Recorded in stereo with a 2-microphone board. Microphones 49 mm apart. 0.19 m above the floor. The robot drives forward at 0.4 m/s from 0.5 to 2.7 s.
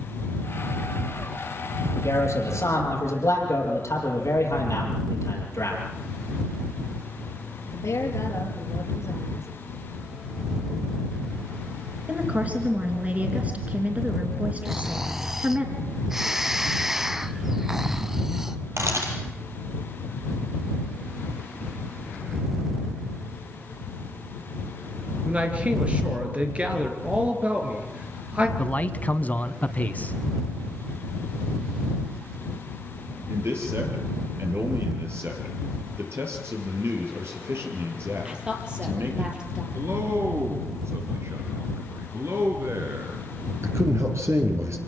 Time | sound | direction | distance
1.9 | a man speaking | 65° left (ahead or behind) | 6 m
7.7 | a woman speaking | 70° left (ahead or behind) | 4.5 m
12.1 | a woman speaking | 30° right (ahead or behind) | 3 m
14.7 | snoring | 10° right (ahead or behind) | 0.5 m
18.8 | a camera shutter | 70° right (ahead or behind) | 4.5 m
25.2 | a man speaking | 25° right (ahead or behind) | 3.5 m
28.6 | a man speaking | 30° left (ahead or behind) | 1.1 m
33.3 | a man speaking | 60° right (ahead or behind) | 5 m
38.2 | a woman speaking | 20° right (ahead or behind) | 4 m
39.8 | a man speaking | 65° right (ahead or behind) | 3.5 m
43.6 | a man speaking | 70° right (ahead or behind) | 3.5 m